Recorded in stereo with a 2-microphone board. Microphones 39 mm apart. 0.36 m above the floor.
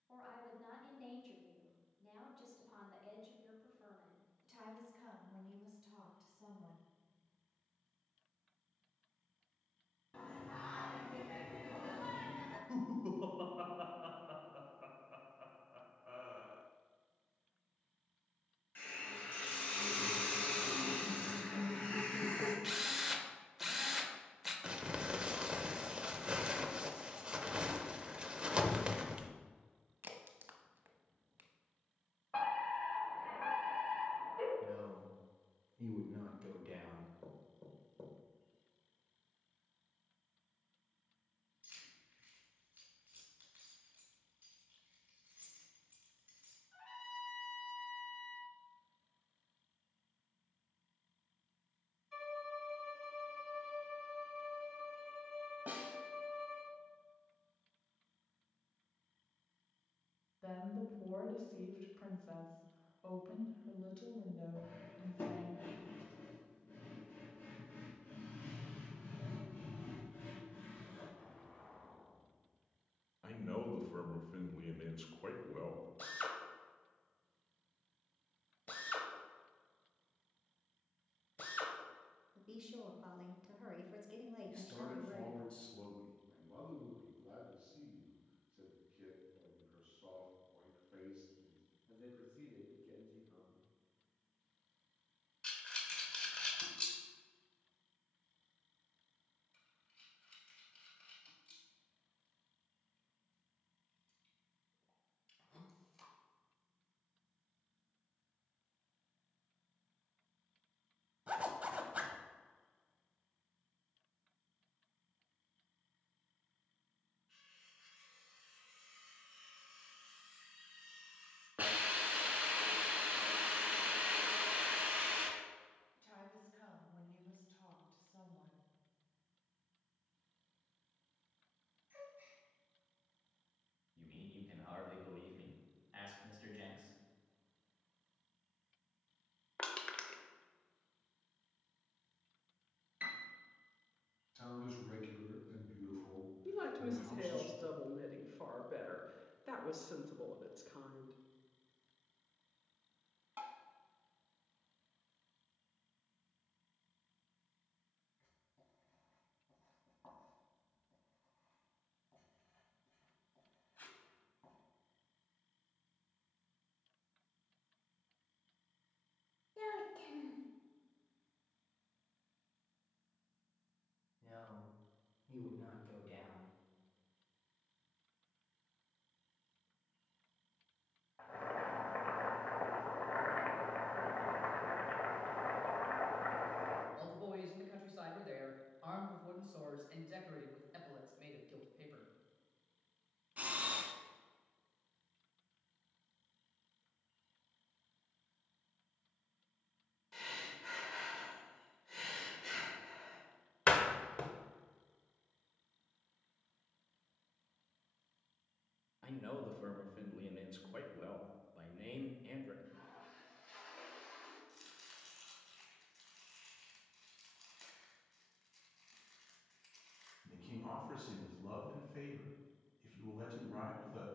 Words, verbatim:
or I would not endanger you, now just upon the edge of your preferment. The time has come when you must talk to someone. No, he would not go down. Then the poor deceived princess opened her little window and sang, I know the Farmer Findlay and Ince quite well. But be sure, Polly, to hurry, for it's getting late. He and I started shan't be forward ready. slowly. My mother will be glad to see you, said the kitten, rubbing her soft white face against him. As they proceeded, the kitten chief hummed. The time has come when you must talk to someone. You mean you can hardly believe me? Asked Mister Jenks. Town is regular and beautiful. He liked Missus Hale's double knitting far better. That was sensible of its kind. Your turn. No, he would not go down. All the boys in the countryside were there, armed with wooden swords and decorated with epaulets made of gilt paper. I know the Farmer Findlay and Ince quite well, by name and re- And the king offers him with love and favor if he will let him ride with us.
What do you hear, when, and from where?
0.1 s a woman speaking: centre (ahead or behind), 2.5 m
4.4 s a woman speaking: 10° right (ahead or behind), 2.5 m
10.1 s singing: 30° left (ahead or behind), 1.1 m
12.7 s laughter: 30° right (ahead or behind), 1.1 m
18.8 s a hiss: 60° left (ahead or behind), 2.5 m
22.6 s a drill: 10° right (ahead or behind), 0.7 m
24.6 s crumpling: 25° right (ahead or behind), 0.6 m
30.0 s a crack: 75° right (ahead or behind), 0.6 m
32.3 s a fire alarm: 30° left (ahead or behind), 3 m
34.6 s a man speaking: 30° right (ahead or behind), 1.1 m
37.2 s knocking: 15° right (ahead or behind), 0.9 m
41.6 s keys jangling: 60° right (ahead or behind), 2 m
46.7 s a trumpet: 15° left (ahead or behind), 1.9 m
52.1 s a violin: 5° right (ahead or behind), 2.5 m
55.7 s a snare drum: 55° right (ahead or behind), 1.2 m
60.4 s a woman speaking: 25° left (ahead or behind), 1.6 m
64.5 s cutlery clinking: 65° left (ahead or behind), 2.5 m
71.2 s an explosion: 40° left (ahead or behind), 1.7 m
73.2 s a man speaking: 15° left (ahead or behind), 0.8 m
76.0 s a drill: 50° left (ahead or behind), 0.9 m
82.3 s a woman speaking: 20° right (ahead or behind), 0.9 m
84.5 s a man speaking: 30° left (ahead or behind), 1.7 m
86.3 s a man speaking: 25° right (ahead or behind), 1.8 m
91.9 s a man speaking: 50° left (ahead or behind), 3 m
95.4 s breathing: 25° left (ahead or behind), 1.1 m
99.5 s breathing: 40° left (ahead or behind), 2.0 m
105.7 s chewing: 5° left (ahead or behind), 1.5 m
111.3 s a zipper: 40° right (ahead or behind), 0.7 m
117.3 s cutlery clinking: 5° left (ahead or behind), 2.5 m
121.6 s a hiss: 45° right (ahead or behind), 1.6 m
126.0 s a woman speaking: 50° left (ahead or behind), 1.7 m
131.9 s a gasp: 60° right (ahead or behind), 2 m
134.0 s a man speaking: 30° right (ahead or behind), 2 m
139.6 s crushing: 30° left (ahead or behind), 0.7 m
143.0 s a piano: 45° right (ahead or behind), 1.4 m
144.3 s a man speaking: 35° left (ahead or behind), 2.5 m
146.4 s a woman speaking: 5° right (ahead or behind), 0.8 m
153.4 s tapping: 80° right, 0.8 m
158.2 s writing: 65° left (ahead or behind), 2.5 m
163.8 s tape being pulled: 65° left (ahead or behind), 0.7 m
169.6 s a child speaking: 35° left (ahead or behind), 0.6 m
174.2 s a man speaking: 55° left (ahead or behind), 2.5 m
181.2 s boiling: 50° left (ahead or behind), 0.9 m
186.9 s a man speaking: 35° right (ahead or behind), 1.3 m
193.4 s a camera shutter: 45° right (ahead or behind), 0.7 m
200.1 s breathing: 10° left (ahead or behind), 1.3 m
203.7 s a door slam: 35° left (ahead or behind), 0.7 m
209.0 s a man speaking: 20° left (ahead or behind), 0.8 m
212.6 s a toilet flushing: 40° left (ahead or behind), 1.9 m
214.5 s chopping: 10° left (ahead or behind), 1.8 m
220.2 s a man speaking: 10° left (ahead or behind), 2 m